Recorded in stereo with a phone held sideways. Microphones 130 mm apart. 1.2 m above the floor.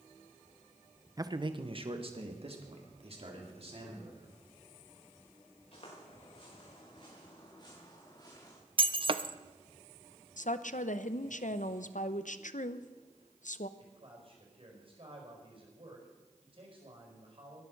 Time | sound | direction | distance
1.2 | a man speaking | 25° right (ahead or behind) | 0.7 m
5.7 | footsteps | 50° left (ahead or behind) | 7.5 m
8.8 | breaking glass | 40° right (ahead or behind) | 0.5 m
10.4 | a woman speaking | 75° left (ahead or behind) | 0.8 m
13.8 | a man speaking | 45° right (ahead or behind) | 5 m